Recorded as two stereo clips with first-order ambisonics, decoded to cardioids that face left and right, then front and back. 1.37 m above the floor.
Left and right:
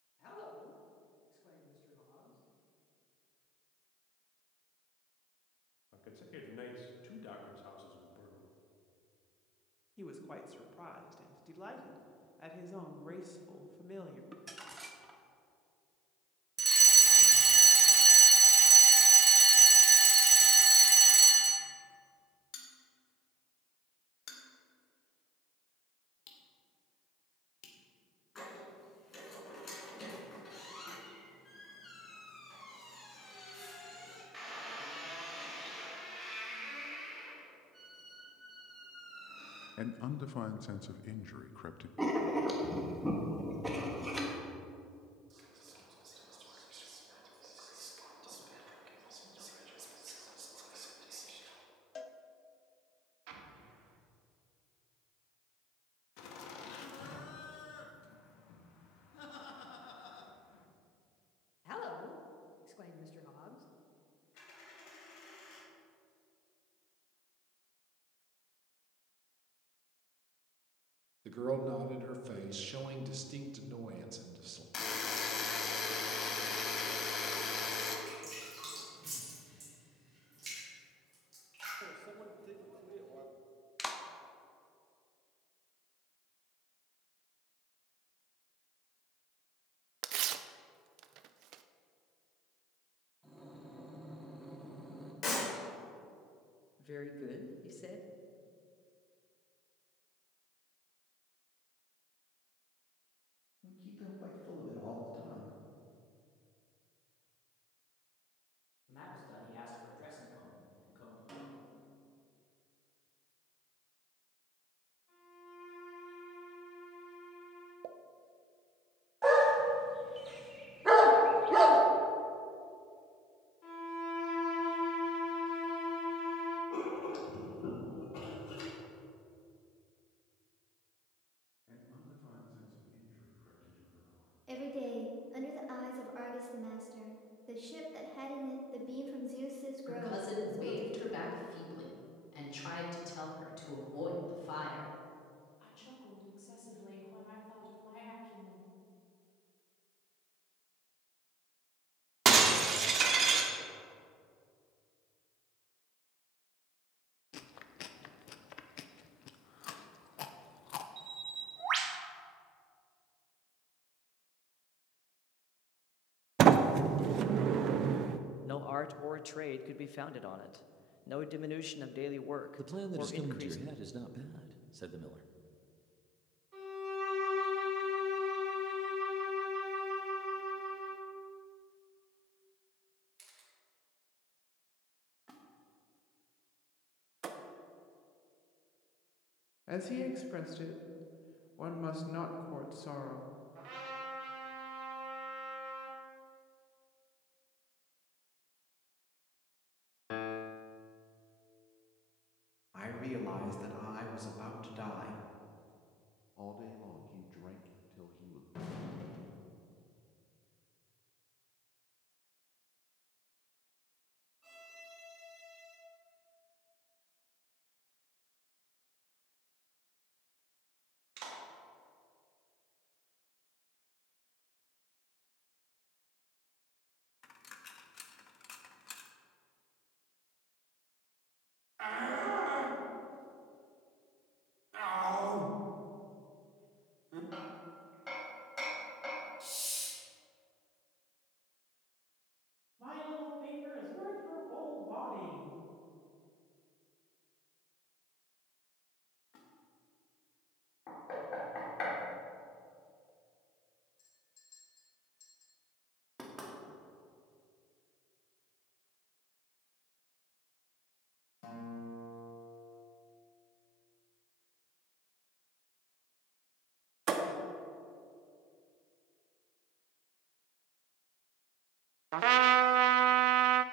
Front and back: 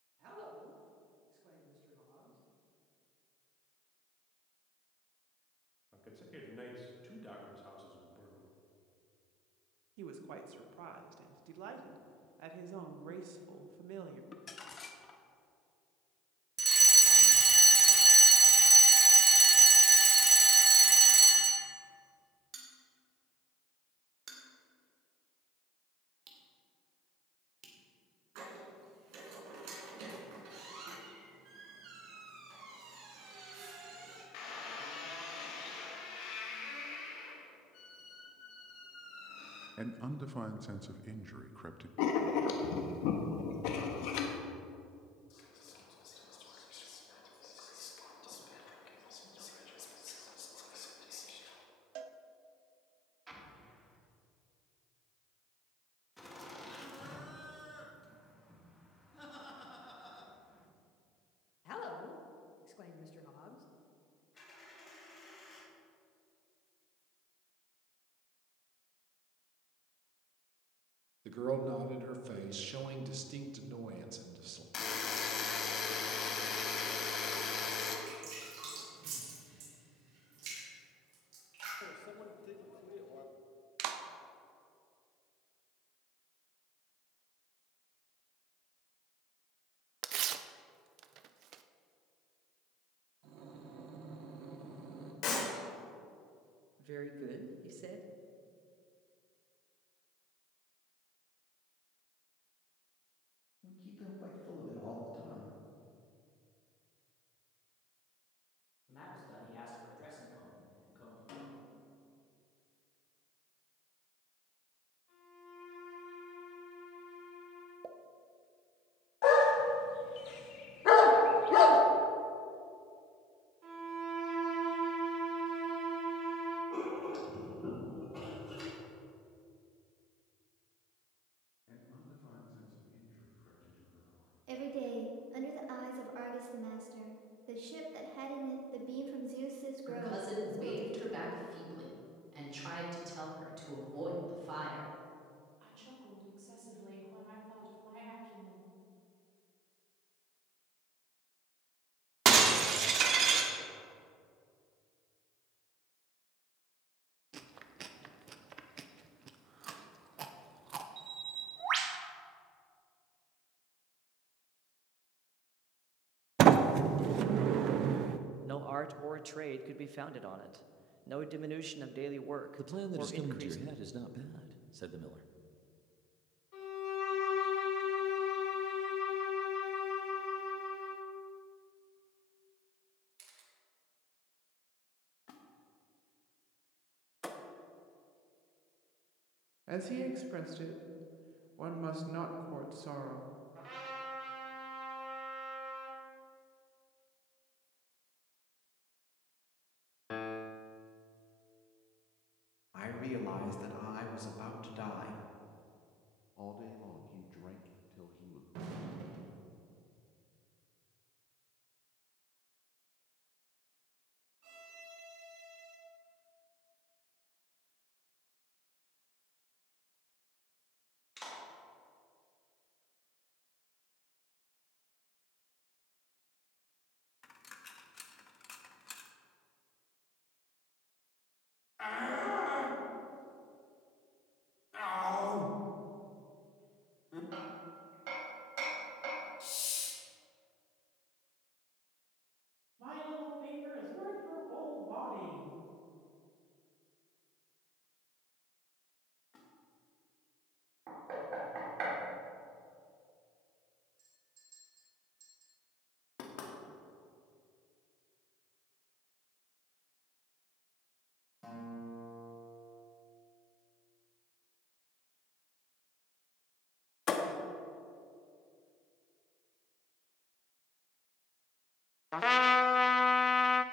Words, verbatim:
"Hello!" exclaimed Mister Hobbs. On consecutive nights, two doctors' houses would burn. He was quite surprised and delighted at his own graceful familiar. An undefined sense of injury crept in. "Hello!" exclaimed Mister Hobbs. The girl nodded her face, showing distinct annoyance and dislike. "Very good," he said. We keep them quite full of it all the time. When that was done, he asked for a dressing comb and combed him. Every day, under the eyes of Argus the Master, the ship that had in it the beam from Zeus's grove. Her cousin waved her back feebly and tried to tell her to avoid the fire. I chuckled excessively when I thought of my acumen. No art or trade could be founded on it. No diminution of daily work. The plan that has come into your head is not bad, said the miller. As he expressed it, one must not court sorrow. I realized that I was about to die. All day long he drank until he was... My little finger is worth your whole body.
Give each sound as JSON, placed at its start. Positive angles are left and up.
{"t": 0.2, "sound": "a woman speaking", "azimuth_deg": 140, "distance_m": 2.5}
{"t": 5.9, "sound": "a man speaking", "azimuth_deg": 90, "distance_m": 1.4}
{"t": 10.0, "sound": "a woman speaking", "azimuth_deg": 175, "distance_m": 1.1}
{"t": 14.3, "sound": "crumpling", "azimuth_deg": -25, "distance_m": 0.9}
{"t": 16.6, "sound": "a fire alarm", "azimuth_deg": -130, "distance_m": 1.0}
{"t": 22.5, "sound": "a bell", "azimuth_deg": 120, "distance_m": 2.0}
{"t": 28.4, "sound": "a squeak", "azimuth_deg": 160, "distance_m": 4.0}
{"t": 34.3, "sound": "a squeak", "azimuth_deg": -10, "distance_m": 5.0}
{"t": 39.8, "sound": "a man speaking", "azimuth_deg": 100, "distance_m": 0.5}
{"t": 42.0, "sound": "writing", "azimuth_deg": -5, "distance_m": 1.4}
{"t": 45.3, "sound": "whispering", "azimuth_deg": -35, "distance_m": 2.5}
{"t": 52.0, "sound": "a cowbell", "azimuth_deg": 155, "distance_m": 0.7}
{"t": 53.3, "sound": "an explosion", "azimuth_deg": -105, "distance_m": 1.5}
{"t": 56.2, "sound": "laughter", "azimuth_deg": 90, "distance_m": 2.0}
{"t": 61.6, "sound": "a woman speaking", "azimuth_deg": 50, "distance_m": 1.4}
{"t": 64.3, "sound": "a dropped coin", "azimuth_deg": 75, "distance_m": 4.0}
{"t": 71.2, "sound": "a man speaking", "azimuth_deg": -140, "distance_m": 1.1}
{"t": 74.7, "sound": "a buzzer", "azimuth_deg": 40, "distance_m": 1.6}
{"t": 78.1, "sound": "dripping", "azimuth_deg": -165, "distance_m": 5.0}
{"t": 81.8, "sound": "a microwave", "azimuth_deg": -30, "distance_m": 1.0}
{"t": 83.8, "sound": "a clap", "azimuth_deg": 175, "distance_m": 0.8}
{"t": 90.0, "sound": "tearing paper", "azimuth_deg": -130, "distance_m": 0.5}
{"t": 93.2, "sound": "breathing", "azimuth_deg": -175, "distance_m": 1.3}
{"t": 95.2, "sound": "a clap", "azimuth_deg": 35, "distance_m": 5.0}
{"t": 96.8, "sound": "a woman speaking", "azimuth_deg": 160, "distance_m": 1.3}
{"t": 103.6, "sound": "a man speaking", "azimuth_deg": 50, "distance_m": 2.5}
{"t": 108.9, "sound": "a man speaking", "azimuth_deg": 60, "distance_m": 4.0}
{"t": 111.3, "sound": "a snare drum", "azimuth_deg": -10, "distance_m": 2.5}
{"t": 115.1, "sound": "a violin", "azimuth_deg": 40, "distance_m": 4.0}
{"t": 117.8, "sound": "a pop", "azimuth_deg": -115, "distance_m": 0.6}
{"t": 119.2, "sound": "a dog barking", "azimuth_deg": -10, "distance_m": 1.3}
{"t": 123.6, "sound": "a violin", "azimuth_deg": 135, "distance_m": 3.5}
{"t": 126.7, "sound": "writing", "azimuth_deg": 90, "distance_m": 3.5}
{"t": 131.7, "sound": "a man speaking", "azimuth_deg": 25, "distance_m": 3.0}
{"t": 134.5, "sound": "a woman speaking", "azimuth_deg": -170, "distance_m": 2.0}
{"t": 139.9, "sound": "a woman speaking", "azimuth_deg": 120, "distance_m": 4.0}
{"t": 145.6, "sound": "a woman speaking", "azimuth_deg": 140, "distance_m": 4.5}
{"t": 152.2, "sound": "breaking glass", "azimuth_deg": -140, "distance_m": 1.2}
{"t": 157.3, "sound": "chewing", "azimuth_deg": 125, "distance_m": 0.6}
{"t": 161.0, "sound": "a bird", "azimuth_deg": -135, "distance_m": 0.7}
{"t": 166.4, "sound": "a sliding door", "azimuth_deg": -140, "distance_m": 0.5}
{"t": 168.5, "sound": "a man speaking", "azimuth_deg": 125, "distance_m": 0.5}
{"t": 172.6, "sound": "a man speaking", "azimuth_deg": -150, "distance_m": 0.6}
{"t": 176.5, "sound": "a violin", "azimuth_deg": -25, "distance_m": 4.5}
{"t": 183.2, "sound": "a camera shutter", "azimuth_deg": -155, "distance_m": 1.8}
{"t": 185.3, "sound": "a splash", "azimuth_deg": -10, "distance_m": 1.4}
{"t": 187.2, "sound": "a thud", "azimuth_deg": -90, "distance_m": 0.8}
{"t": 189.7, "sound": "a woman speaking", "azimuth_deg": 140, "distance_m": 1.0}
{"t": 193.6, "sound": "a trumpet", "azimuth_deg": -125, "distance_m": 3.5}
{"t": 200.1, "sound": "a piano", "azimuth_deg": 60, "distance_m": 0.5}
{"t": 202.7, "sound": "a man speaking", "azimuth_deg": 15, "distance_m": 2.0}
{"t": 206.4, "sound": "a man speaking", "azimuth_deg": 45, "distance_m": 0.7}
{"t": 208.5, "sound": "an explosion", "azimuth_deg": 155, "distance_m": 1.6}
{"t": 214.4, "sound": "a violin", "azimuth_deg": -170, "distance_m": 2.5}
{"t": 221.2, "sound": "a clap", "azimuth_deg": -90, "distance_m": 2.5}
{"t": 227.2, "sound": "a dropped coin", "azimuth_deg": 55, "distance_m": 0.7}
{"t": 231.8, "sound": "a shout", "azimuth_deg": -70, "distance_m": 3.0}
{"t": 237.3, "sound": "hammering", "azimuth_deg": 180, "distance_m": 4.0}
{"t": 239.4, "sound": "a hiss", "azimuth_deg": 0, "distance_m": 2.5}
{"t": 242.8, "sound": "a woman speaking", "azimuth_deg": -170, "distance_m": 4.5}
{"t": 249.3, "sound": "a splash", "azimuth_deg": 60, "distance_m": 2.5}
{"t": 250.9, "sound": "knocking", "azimuth_deg": 140, "distance_m": 3.5}
{"t": 254.0, "sound": "a clink", "azimuth_deg": 135, "distance_m": 4.5}
{"t": 256.2, "sound": "knocking", "azimuth_deg": -5, "distance_m": 2.0}
{"t": 261.4, "sound": "a guitar", "azimuth_deg": 90, "distance_m": 4.5}
{"t": 267.1, "sound": "a thud", "azimuth_deg": -50, "distance_m": 1.1}
{"t": 272.1, "sound": "a trumpet", "azimuth_deg": -80, "distance_m": 0.5}